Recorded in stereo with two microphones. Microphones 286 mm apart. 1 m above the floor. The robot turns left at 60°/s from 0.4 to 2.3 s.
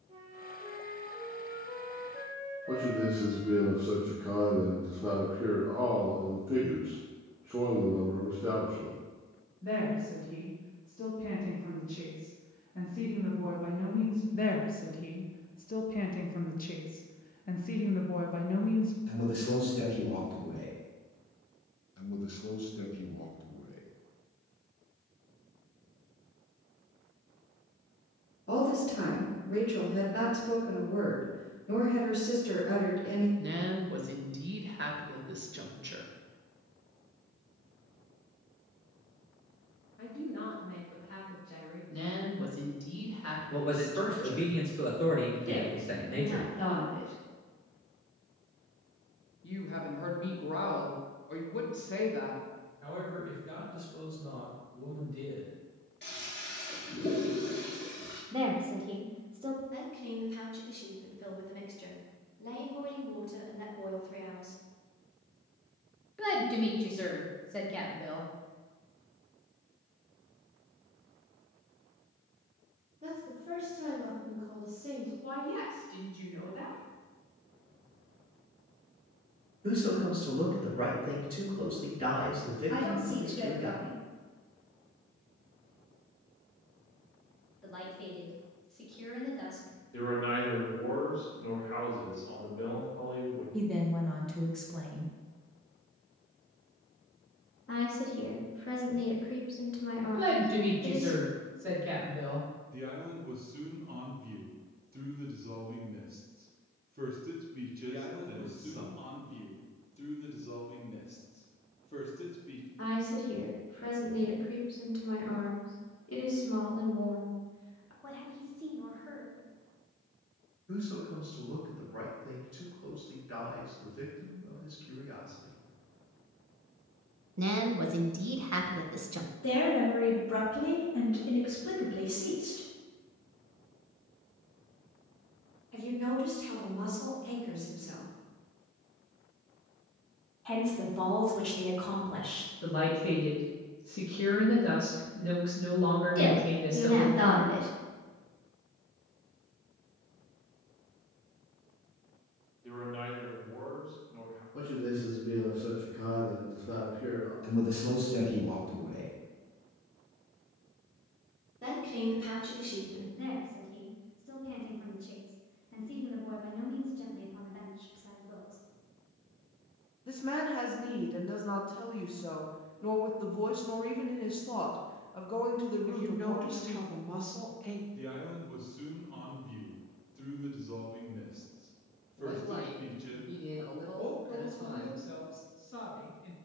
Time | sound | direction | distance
0.1 | a flute | 20° right (ahead or behind) | 0.6 m
2.7 | a man speaking | 10° right (ahead or behind) | 0.7 m
9.6 | a woman speaking | 30° left (ahead or behind) | 1.2 m
14.3 | a woman speaking | 30° left (ahead or behind) | 0.5 m
19.1 | a man speaking | 60° left (ahead or behind) | 1.5 m
22.0 | a man speaking | 60° left (ahead or behind) | 0.6 m
28.5 | a woman speaking | 40° left (ahead or behind) | 1.7 m
33.4 | a woman speaking | 40° right (ahead or behind) | 0.6 m
40.0 | a woman speaking | 35° left (ahead or behind) | 1.1 m
41.9 | a woman speaking | 60° left (ahead or behind) | 1.1 m
43.5 | a man speaking | 75° left (ahead or behind) | 1.7 m
45.5 | a woman speaking | 25° left (ahead or behind) | 1.3 m
49.4 | a woman speaking | 40° left (ahead or behind) | 0.8 m
52.8 | a man speaking | 30° left (ahead or behind) | 1.5 m
56.0 | a toilet flushing | 40° left (ahead or behind) | 1.1 m
58.3 | a woman speaking | 20° right (ahead or behind) | 0.7 m
59.7 | a woman speaking | 35° left (ahead or behind) | 1.0 m
66.2 | a woman speaking | 5° left (ahead or behind) | 0.7 m
73.0 | a woman speaking | 25° right (ahead or behind) | 0.7 m
75.2 | a woman speaking | 55° left (ahead or behind) | 1.7 m
79.6 | a man speaking | 30° right (ahead or behind) | 1.9 m
82.7 | a woman speaking | 30° right (ahead or behind) | 1.7 m
87.6 | a woman speaking | centre (ahead or behind) | 1.4 m
89.9 | a man speaking | 40° left (ahead or behind) | 1.4 m
93.5 | a woman speaking | centre (ahead or behind) | 0.8 m
97.7 | a woman speaking | 50° left (ahead or behind) | 0.9 m
100.1 | a woman speaking | 10° right (ahead or behind) | 1.9 m
102.7 | a man speaking | 35° right (ahead or behind) | 0.8 m
107.8 | a man speaking | 25° left (ahead or behind) | 0.7 m
112.8 | a woman speaking | 55° left (ahead or behind) | 1.2 m
118.0 | a woman speaking | 10° left (ahead or behind) | 1.1 m
120.7 | a man speaking | 55° left (ahead or behind) | 1.7 m
127.4 | a woman speaking | 65° right (ahead or behind) | 0.5 m
129.4 | a woman speaking | 55° left (ahead or behind) | 0.8 m
135.7 | a woman speaking | 60° left (ahead or behind) | 1.7 m
140.4 | a woman speaking | centre (ahead or behind) | 1.2 m
142.6 | a woman speaking | 55° left (ahead or behind) | 0.8 m
146.2 | a woman speaking | 50° left (ahead or behind) | 1.7 m
152.6 | a man speaking | centre (ahead or behind) | 1.2 m
154.5 | a man speaking | 65° left (ahead or behind) | 1.1 m
157.4 | a man speaking | 70° left (ahead or behind) | 1.2 m
161.6 | a woman speaking | 20° right (ahead or behind) | 1.1 m
163.2 | a woman speaking | 40° left (ahead or behind) | 1.3 m
170.1 | a woman speaking | 20° left (ahead or behind) | 0.6 m
175.9 | a woman speaking | 5° left (ahead or behind) | 0.6 m
177.9 | a man speaking | 5° right (ahead or behind) | 1.5 m
182.2 | a man speaking | 20° left (ahead or behind) | 1.1 m
184.0 | a woman speaking | 45° left (ahead or behind) | 1.1 m